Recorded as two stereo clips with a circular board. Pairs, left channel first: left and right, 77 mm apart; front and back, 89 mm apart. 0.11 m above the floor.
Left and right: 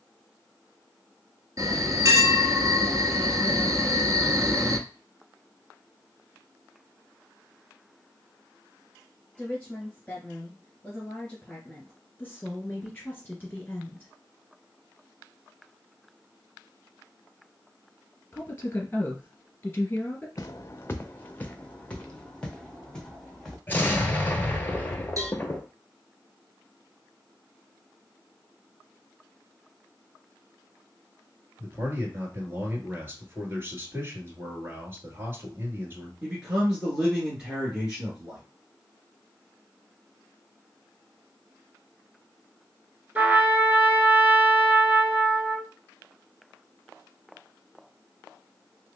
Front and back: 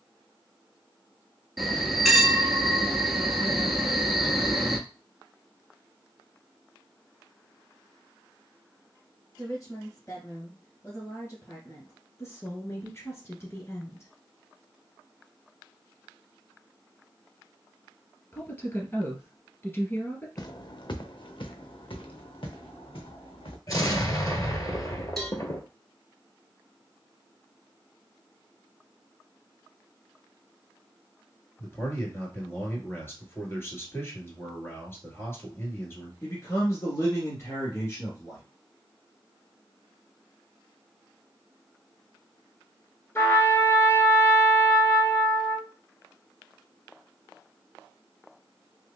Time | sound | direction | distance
1.6 | a bell | 95° right | 0.7 m
9.4 | a woman speaking | 25° left | 1.7 m
12.2 | a woman speaking | 40° left | 1.9 m
18.3 | a woman speaking | 45° left | 1.3 m
20.4 | footsteps | 45° left | 0.6 m
23.7 | an explosion | 30° left | 0.8 m
25.2 | a cowbell | 90° right | 1.2 m
31.6 | a man speaking | 45° right | 1.8 m
36.2 | a man speaking | 20° right | 1.6 m
43.1 | a trumpet | 40° right | 0.8 m